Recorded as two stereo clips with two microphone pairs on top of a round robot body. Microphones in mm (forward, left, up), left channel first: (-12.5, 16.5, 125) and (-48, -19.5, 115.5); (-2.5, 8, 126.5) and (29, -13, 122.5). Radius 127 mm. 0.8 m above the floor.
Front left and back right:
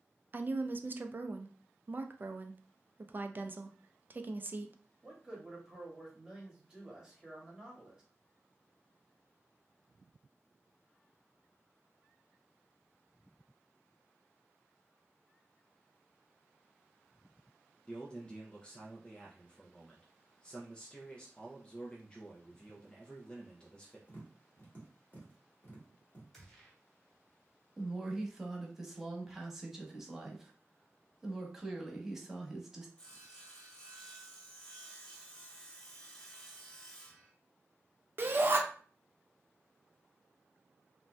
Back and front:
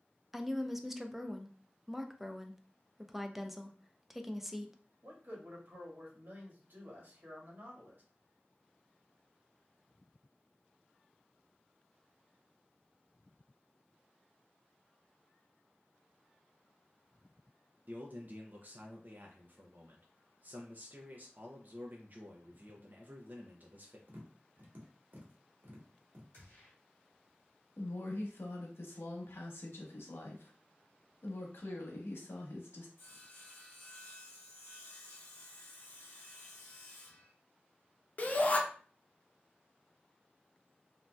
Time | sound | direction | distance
0.3 | a woman speaking | 110° right | 0.5 m
5.0 | a man speaking | 60° right | 1.5 m
17.9 | a man speaking | 30° right | 0.6 m
24.1 | tapping | 10° right | 1.2 m
26.3 | a gunshot | 120° left | 0.9 m
27.8 | a woman speaking | 145° left | 1.0 m
33.0 | sawing | 115° left | 0.8 m
38.2 | a shout | 170° right | 0.9 m